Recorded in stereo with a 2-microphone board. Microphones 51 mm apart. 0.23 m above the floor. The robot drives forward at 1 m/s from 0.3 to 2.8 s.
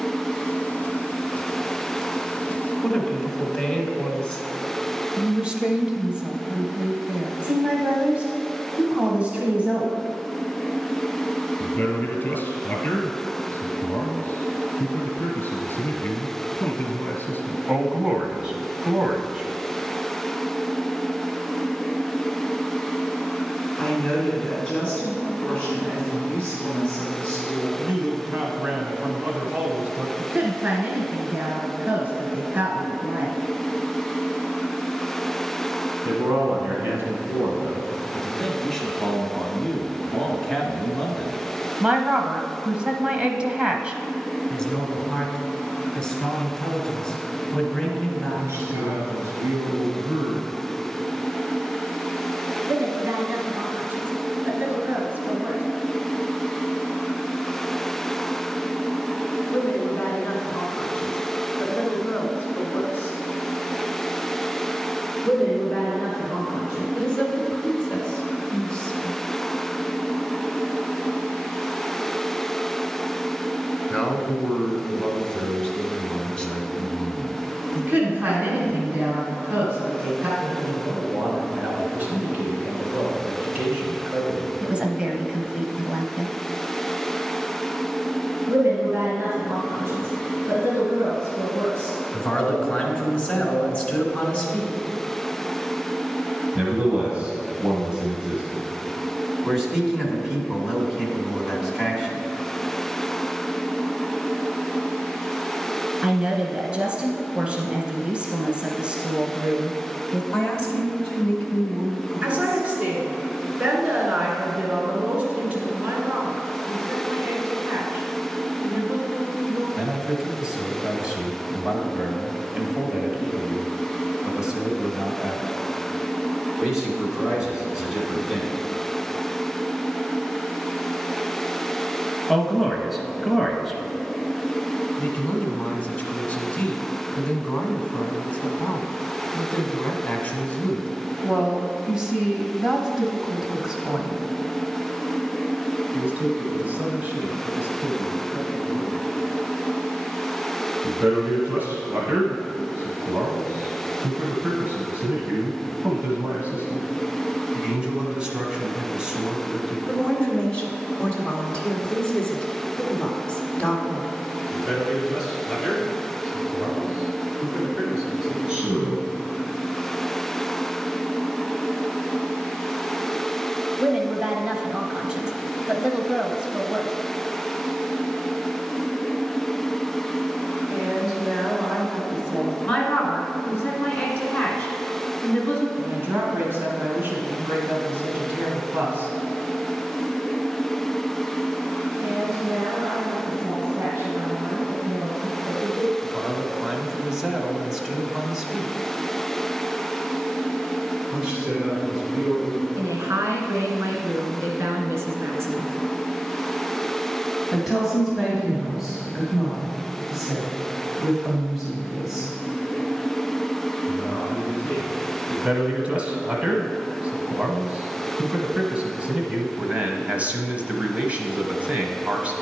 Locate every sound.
2.8 s a woman speaking: 20° left (ahead or behind), 1.1 m
5.2 s a woman speaking: 20° right (ahead or behind), 1.0 m
7.4 s a woman speaking: 25° right (ahead or behind), 1.2 m
11.6 s a man speaking: 35° left (ahead or behind), 1.4 m
17.7 s a man speaking: 15° right (ahead or behind), 1.0 m
23.8 s a woman speaking: 35° left (ahead or behind), 2.5 m
27.8 s a man speaking: 25° right (ahead or behind), 1.2 m
30.2 s a woman speaking: 35° right (ahead or behind), 1.1 m
36.0 s a man speaking: 45° right (ahead or behind), 1.7 m
38.1 s a man speaking: 10° left (ahead or behind), 1.0 m
41.8 s a woman speaking: 20° right (ahead or behind), 1.0 m
44.5 s a man speaking: 15° left (ahead or behind), 1.6 m
48.4 s a man speaking: 55° right (ahead or behind), 3 m
52.7 s a woman speaking: 40° right (ahead or behind), 1.5 m
59.5 s a woman speaking: 35° left (ahead or behind), 1.4 m
65.2 s a woman speaking: 20° left (ahead or behind), 2.5 m
67.0 s a woman speaking: 20° left (ahead or behind), 2.5 m
73.9 s a man speaking: 20° left (ahead or behind), 1.1 m
77.8 s a woman speaking: 30° right (ahead or behind), 1.9 m
80.4 s a man speaking: 30° right (ahead or behind), 2 m
84.6 s a woman speaking: 20° right (ahead or behind), 1.0 m
88.5 s a woman speaking: 45° right (ahead or behind), 2 m
92.1 s a man speaking: 25° left (ahead or behind), 2.5 m
96.5 s a man speaking: 20° right (ahead or behind), 1.3 m
99.4 s a man speaking: 5° left (ahead or behind), 1.7 m
106.0 s a woman speaking: 20° right (ahead or behind), 1.0 m
110.3 s a woman speaking: 15° left (ahead or behind), 1.5 m
112.2 s a woman speaking: 20° right (ahead or behind), 2 m
115.8 s a woman speaking: 40° right (ahead or behind), 2 m
119.7 s a man speaking: 10° right (ahead or behind), 1.6 m
126.6 s a man speaking: 5° right (ahead or behind), 1.8 m
132.3 s a man speaking: centre (ahead or behind), 0.9 m
135.0 s a man speaking: 35° left (ahead or behind), 1.3 m
141.2 s a woman speaking: 10° right (ahead or behind), 1.5 m
145.9 s a man speaking: 30° right (ahead or behind), 1.6 m
150.8 s a man speaking: 35° right (ahead or behind), 1.2 m
157.5 s a man speaking: 15° right (ahead or behind), 1.2 m
159.9 s a woman speaking: 25° left (ahead or behind), 1.8 m
164.5 s a man speaking: 5° left (ahead or behind), 3 m
168.5 s a man speaking: 20° right (ahead or behind), 1.3 m
173.8 s a woman speaking: 15° right (ahead or behind), 1.0 m
180.7 s a woman speaking: 5° right (ahead or behind), 2.5 m
182.6 s a woman speaking: 35° left (ahead or behind), 2.5 m
185.8 s a woman speaking: 40° right (ahead or behind), 2.5 m
192.0 s a woman speaking: 45° right (ahead or behind), 1.7 m
196.0 s a man speaking: 5° right (ahead or behind), 1.0 m
201.1 s a man speaking: 10° right (ahead or behind), 2 m
202.8 s a woman speaking: 55° right (ahead or behind), 2.0 m
207.5 s a woman speaking: centre (ahead or behind), 1.7 m
213.9 s a man speaking: 40° left (ahead or behind), 2 m
215.3 s a man speaking: 25° right (ahead or behind), 1.0 m
219.6 s a man speaking: 30° right (ahead or behind), 1.0 m